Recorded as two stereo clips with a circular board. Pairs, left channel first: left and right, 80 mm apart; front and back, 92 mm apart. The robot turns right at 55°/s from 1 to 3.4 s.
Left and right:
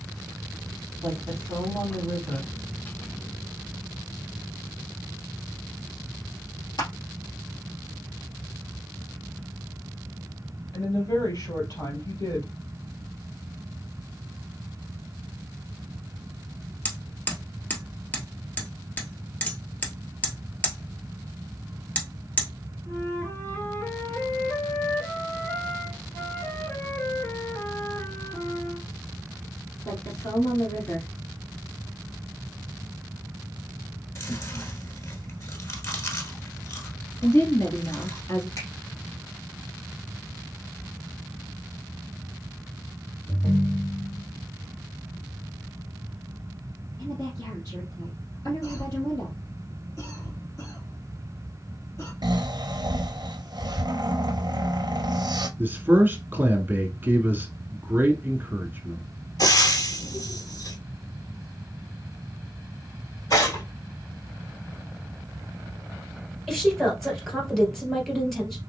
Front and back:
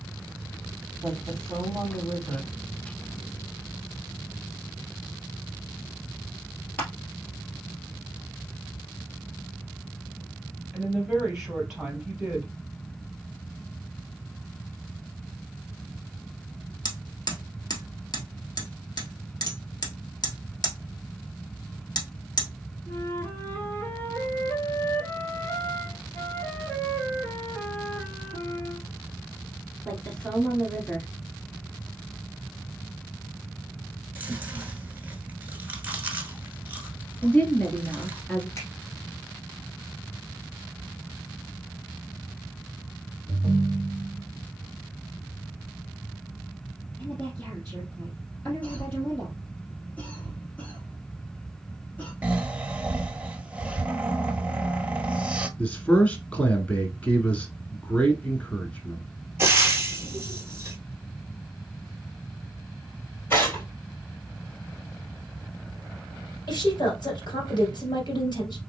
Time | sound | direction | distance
1.0 | a woman speaking | 105° right | 2.5 m
6.8 | crushing | 65° left | 2 m
10.7 | a woman speaking | 100° left | 3 m
16.9 | hammering | 25° left | 1.1 m
22.9 | a flute | 50° left | 1.2 m
29.9 | a woman speaking | 75° left | 2 m
34.1 | chewing | 120° left | 1.1 m
37.2 | a woman speaking | 65° left | 1.6 m
38.6 | a finger snap | 55° left | 3 m
43.3 | a ringtone | 175° left | 0.6 m
47.0 | a woman speaking | 60° left | 2.5 m
48.6 | a cough | 65° left | 1.8 m
52.2 | snoring | 105° right | 0.5 m
55.6 | a man speaking | 60° right | 1.2 m
59.4 | frying | 125° left | 0.7 m
63.3 | tearing paper | 65° left | 3.5 m
66.5 | a woman speaking | 5° left | 2.5 m